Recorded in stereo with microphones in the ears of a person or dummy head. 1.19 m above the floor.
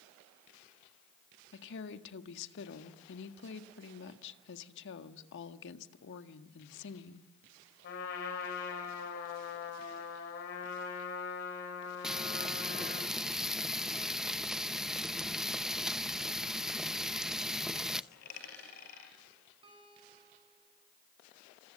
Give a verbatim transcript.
I carried Toby's fiddle, and he played pretty much as he chose, all against the organ and the singing.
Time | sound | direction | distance
1.5 | a woman speaking | 75° left (ahead or behind) | 1.8 m
7.8 | a trumpet | 55° left (ahead or behind) | 7 m
12.0 | frying | centre (ahead or behind) | 0.7 m
18.1 | a dropped coin | 50° left (ahead or behind) | 3.5 m
19.6 | a guitar | 25° right (ahead or behind) | 9.5 m